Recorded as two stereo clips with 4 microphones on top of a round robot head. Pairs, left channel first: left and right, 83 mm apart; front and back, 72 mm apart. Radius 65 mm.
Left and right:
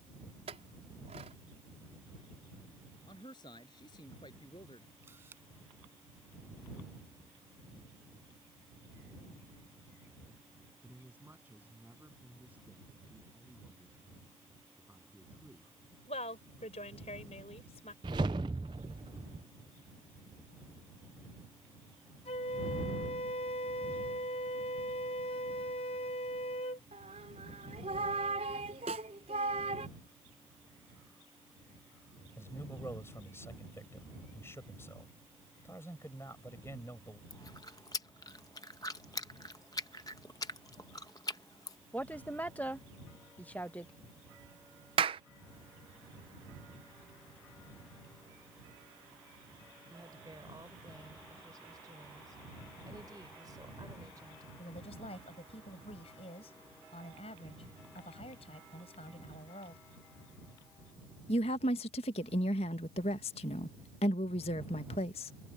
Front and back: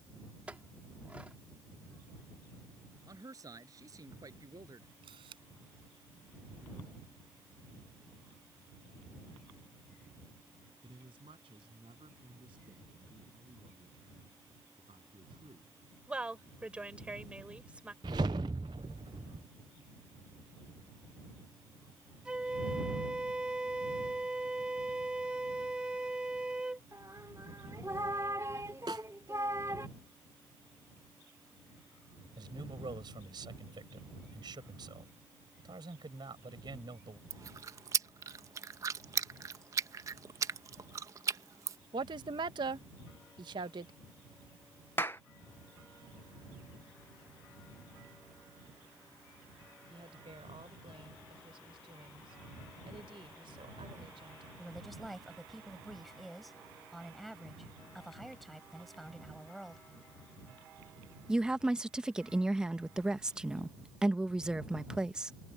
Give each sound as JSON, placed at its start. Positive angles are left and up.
{"t": 0.5, "sound": "a clink", "azimuth_deg": -100}
{"t": 3.1, "sound": "a man speaking", "azimuth_deg": 140}
{"t": 5.0, "sound": "a camera shutter", "azimuth_deg": -160}
{"t": 10.8, "sound": "a man speaking", "azimuth_deg": -165}
{"t": 16.1, "sound": "a woman speaking", "azimuth_deg": 105}
{"t": 18.0, "sound": "a whoosh", "azimuth_deg": -140}
{"t": 22.2, "sound": "a flute", "azimuth_deg": 100}
{"t": 26.9, "sound": "singing", "azimuth_deg": -115}
{"t": 28.9, "sound": "a snare drum", "azimuth_deg": -125}
{"t": 32.4, "sound": "a man speaking", "azimuth_deg": 160}
{"t": 37.3, "sound": "chewing", "azimuth_deg": 150}
{"t": 41.9, "sound": "a woman speaking", "azimuth_deg": 165}
{"t": 45.0, "sound": "a clap", "azimuth_deg": -75}
{"t": 49.9, "sound": "a woman speaking", "azimuth_deg": -150}
{"t": 54.6, "sound": "a woman speaking", "azimuth_deg": 90}
{"t": 61.3, "sound": "a woman speaking", "azimuth_deg": 100}